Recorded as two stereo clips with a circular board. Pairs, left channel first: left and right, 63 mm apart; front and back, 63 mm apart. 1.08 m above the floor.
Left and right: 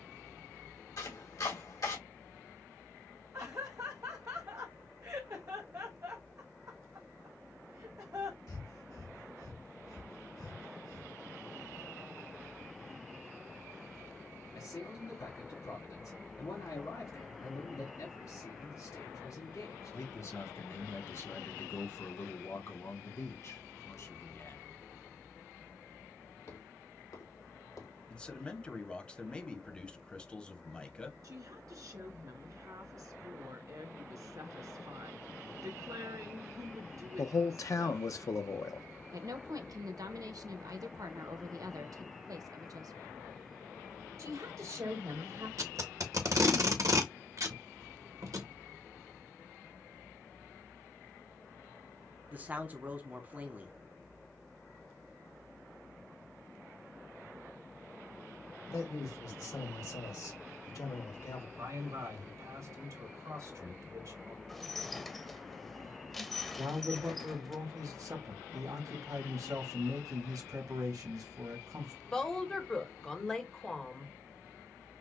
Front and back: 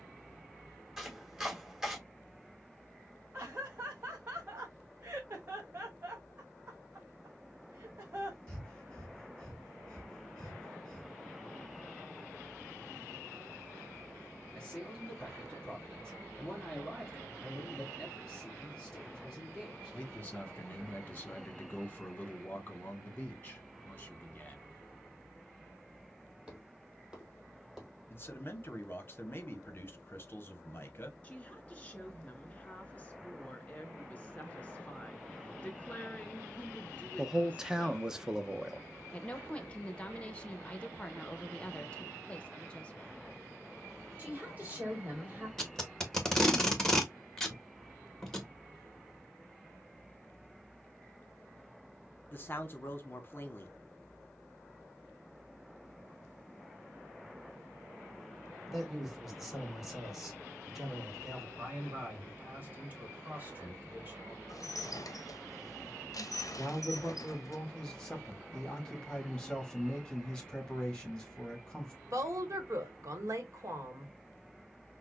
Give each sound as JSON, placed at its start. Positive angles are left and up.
{"t": 1.0, "sound": "chopping", "azimuth_deg": 95, "distance_m": 1.9}
{"t": 3.3, "sound": "laughter", "azimuth_deg": -130, "distance_m": 0.7}
{"t": 8.5, "sound": "breathing", "azimuth_deg": 75, "distance_m": 1.8}
{"t": 14.5, "sound": "a man speaking", "azimuth_deg": 75, "distance_m": 2.5}
{"t": 19.9, "sound": "a man speaking", "azimuth_deg": 60, "distance_m": 1.3}
{"t": 26.5, "sound": "footsteps", "azimuth_deg": 105, "distance_m": 2.5}
{"t": 28.1, "sound": "a man speaking", "azimuth_deg": 25, "distance_m": 0.8}
{"t": 31.2, "sound": "a woman speaking", "azimuth_deg": -70, "distance_m": 1.4}
{"t": 37.2, "sound": "a man speaking", "azimuth_deg": 100, "distance_m": 0.6}
{"t": 39.1, "sound": "a woman speaking", "azimuth_deg": -70, "distance_m": 0.7}
{"t": 44.2, "sound": "a woman speaking", "azimuth_deg": -115, "distance_m": 2.0}
{"t": 45.6, "sound": "tape being pulled", "azimuth_deg": -80, "distance_m": 1.0}
{"t": 52.3, "sound": "a man speaking", "azimuth_deg": -35, "distance_m": 0.9}
{"t": 58.7, "sound": "a man speaking", "azimuth_deg": 90, "distance_m": 1.9}
{"t": 61.6, "sound": "a man speaking", "azimuth_deg": -120, "distance_m": 2.0}
{"t": 64.5, "sound": "dishes clattering", "azimuth_deg": 5, "distance_m": 0.6}
{"t": 66.6, "sound": "a man speaking", "azimuth_deg": -75, "distance_m": 1.1}
{"t": 72.1, "sound": "a woman speaking", "azimuth_deg": 165, "distance_m": 1.1}